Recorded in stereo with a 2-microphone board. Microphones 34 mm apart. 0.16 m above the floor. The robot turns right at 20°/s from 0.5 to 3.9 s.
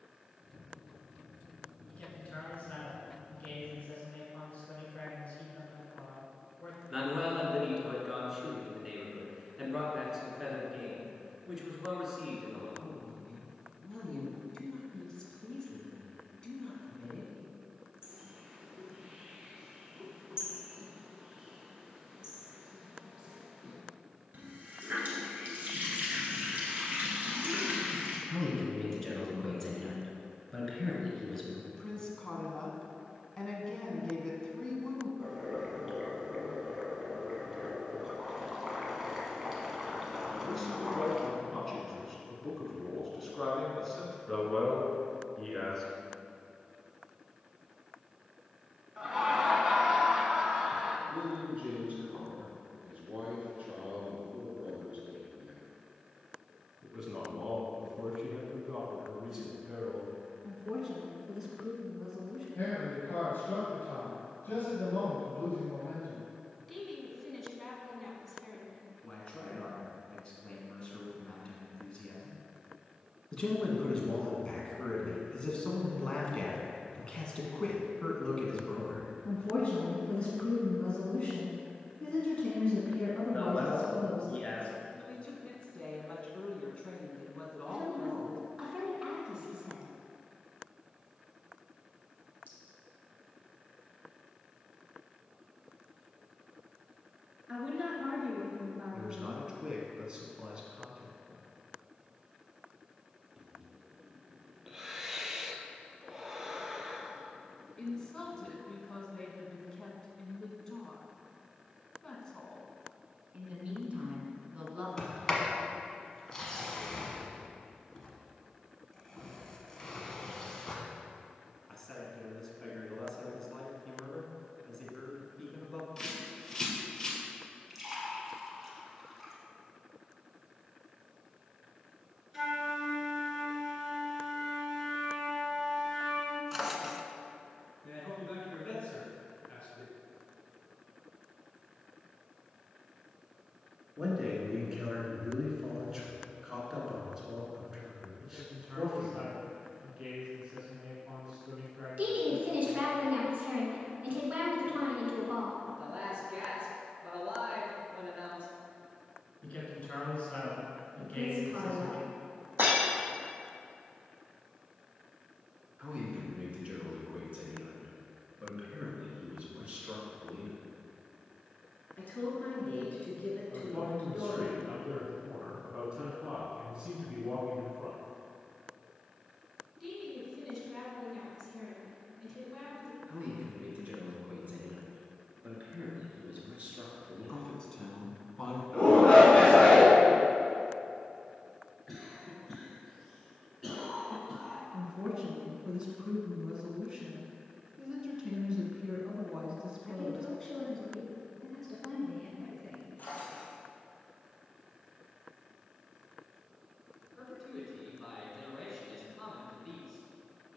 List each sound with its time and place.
1.9 s a man speaking: 65° left, 2.5 m; by 6.8 s 105° left, 2.5 m
6.9 s a man speaking: 10° right (ahead or behind), 1.7 m
12.8 s a woman speaking: 25° left (ahead or behind), 1.4 m
18.0 s a bird: 30° right (ahead or behind), 2 m
24.3 s a running tap: 55° right (ahead or behind), 1.6 m
28.3 s a man speaking: 10° left (ahead or behind), 1.7 m
31.6 s a woman speaking: 20° left (ahead or behind), 1.1 m
35.2 s boiling: 10° right (ahead or behind), 1.2 m
40.3 s a man speaking: 5° left (ahead or behind), 1.6 m
44.3 s a man speaking: 10° left (ahead or behind), 1.6 m
49.0 s laughter: 20° right (ahead or behind), 1.1 m
51.1 s a man speaking: 40° right (ahead or behind), 1.9 m
56.8 s a man speaking: 20° right (ahead or behind), 1.0 m
60.4 s a woman speaking: 5° right (ahead or behind), 1.3 m
62.5 s a man speaking: 65° left (ahead or behind), 2.5 m
66.7 s a woman speaking: centre (ahead or behind), 1.1 m
69.0 s a man speaking: 30° left (ahead or behind), 1.5 m
73.3 s a man speaking: 25° left (ahead or behind), 1.2 m
79.2 s a woman speaking: 35° left (ahead or behind), 1.4 m
83.3 s a man speaking: 40° left (ahead or behind), 1.6 m
85.0 s a woman speaking: 35° left (ahead or behind), 1.3 m
87.7 s a woman speaking: 25° right (ahead or behind), 1.6 m
92.5 s a clink: 50° right (ahead or behind), 1.5 m
97.5 s a woman speaking: 25° right (ahead or behind), 2.0 m
98.9 s a man speaking: 25° right (ahead or behind), 1.3 m
103.4 s breathing: 15° right (ahead or behind), 0.6 m
107.8 s a woman speaking: 20° left (ahead or behind), 1.2 m
113.3 s a woman speaking: 40° right (ahead or behind), 1.2 m
115.0 s a sliding door: 20° left (ahead or behind), 1.1 m
121.7 s a man speaking: 10° left (ahead or behind), 1.3 m
126.0 s a bird: 15° left (ahead or behind), 1.3 m
127.7 s a splash: 5° right (ahead or behind), 1.4 m
132.3 s a flute: 5° right (ahead or behind), 0.9 m
136.5 s a drawer: 5° right (ahead or behind), 0.6 m
137.8 s a man speaking: 40° left (ahead or behind), 2 m
144.0 s a man speaking: 15° right (ahead or behind), 1.9 m
148.2 s a man speaking: 20° right (ahead or behind), 2 m
152.0 s a woman speaking: 50° right (ahead or behind), 1.6 m
155.7 s a woman speaking: 40° right (ahead or behind), 1.9 m
159.4 s a man speaking: 40° left (ahead or behind), 2 m
161.0 s a woman speaking: 40° right (ahead or behind), 2.5 m
162.6 s breaking glass: 60° right (ahead or behind), 2 m
165.8 s a man speaking: 40° right (ahead or behind), 1.8 m
172.0 s a woman speaking: 55° left (ahead or behind), 1.7 m
173.5 s a man speaking: 30° right (ahead or behind), 1.4 m
179.8 s a woman speaking: 10° right (ahead or behind), 2 m
183.1 s a man speaking: 45° right (ahead or behind), 1.9 m
187.3 s a man speaking: 25° left (ahead or behind), 1.1 m
188.7 s a shout: 35° left (ahead or behind), 2.0 m
191.9 s a cough: 5° left (ahead or behind), 2.5 m
194.7 s a woman speaking: 25° right (ahead or behind), 1.4 m
199.8 s a woman speaking: 10° left (ahead or behind), 1.1 m
203.0 s a drawer: 50° left (ahead or behind), 1.5 m
207.0 s a man speaking: 5° left (ahead or behind), 1.9 m